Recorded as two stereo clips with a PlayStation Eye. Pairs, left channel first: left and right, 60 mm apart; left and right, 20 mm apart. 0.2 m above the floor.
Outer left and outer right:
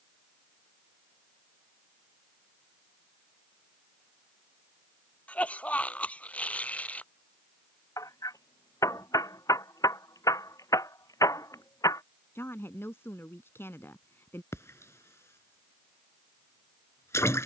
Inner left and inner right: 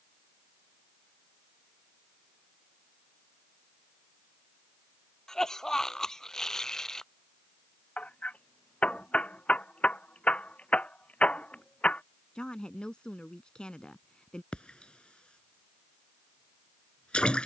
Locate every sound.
5.3 s a cough: 25° left (ahead or behind)
8.0 s hammering: 80° left
12.3 s a woman speaking: 45° left (ahead or behind)
14.5 s a splash: 55° left (ahead or behind)